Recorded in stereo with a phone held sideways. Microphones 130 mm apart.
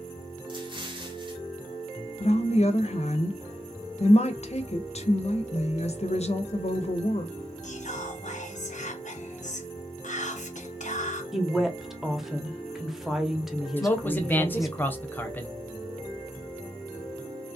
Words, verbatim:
But on the other hand, they might take it too lightly as the result of overwork. It always happens after dark. He wept often, confiding to me his Smoke was advancing across the carpet.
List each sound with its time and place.
0.5 s an explosion: 35° right (ahead or behind), 0.9 m
2.2 s a woman speaking: 55° left (ahead or behind), 0.6 m
7.6 s whispering: 75° left (ahead or behind), 0.9 m
11.3 s a woman speaking: 5° right (ahead or behind), 0.7 m
13.8 s a man speaking: 15° left (ahead or behind), 0.7 m